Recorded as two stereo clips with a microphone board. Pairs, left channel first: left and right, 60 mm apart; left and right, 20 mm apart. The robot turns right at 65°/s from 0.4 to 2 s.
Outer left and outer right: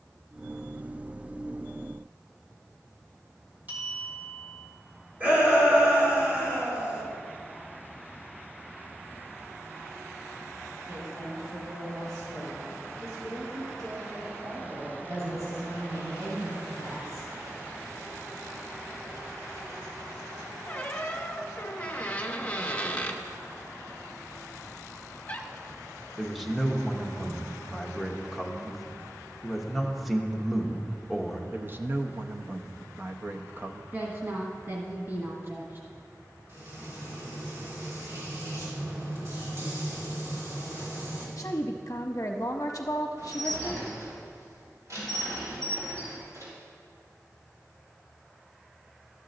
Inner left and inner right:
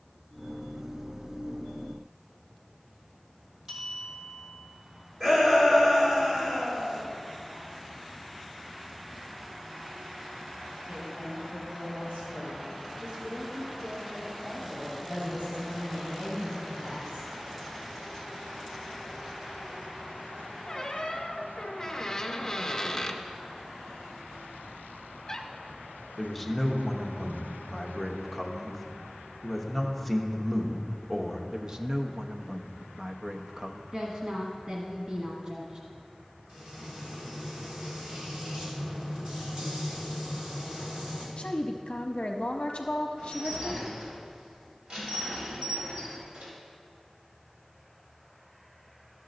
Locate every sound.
3.7 s a bell: 30° right (ahead or behind), 2.5 m
5.2 s a shout: 30° right (ahead or behind), 3 m
10.9 s a woman speaking: 80° right, 2 m
15.1 s a woman speaking: 80° right, 3.5 m
20.7 s a squeak: 25° left (ahead or behind), 0.6 m
26.2 s a man speaking: centre (ahead or behind), 1.0 m
31.5 s a man speaking: 35° right (ahead or behind), 0.6 m
33.9 s a woman speaking: 45° right (ahead or behind), 1.3 m
36.5 s frying: 50° right (ahead or behind), 3.5 m
41.4 s a woman speaking: 60° left (ahead or behind), 0.7 m
43.2 s dishes clattering: 60° right (ahead or behind), 3 m